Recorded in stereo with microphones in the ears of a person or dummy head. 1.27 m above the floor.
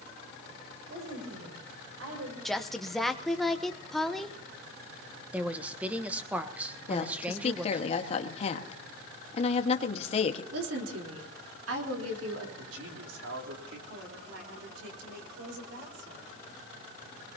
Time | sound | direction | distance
0.9 | a woman speaking | 75° right (ahead or behind) | 5.5 m
2.5 | a woman speaking | 5° left (ahead or behind) | 0.9 m
5.3 | a woman speaking | 10° right (ahead or behind) | 1.0 m
6.9 | a woman speaking | 35° left (ahead or behind) | 1.5 m
10.5 | a woman speaking | 80° right | 3.5 m
12.6 | a man speaking | 85° right | 3.5 m
13.9 | a woman speaking | 65° right (ahead or behind) | 4.5 m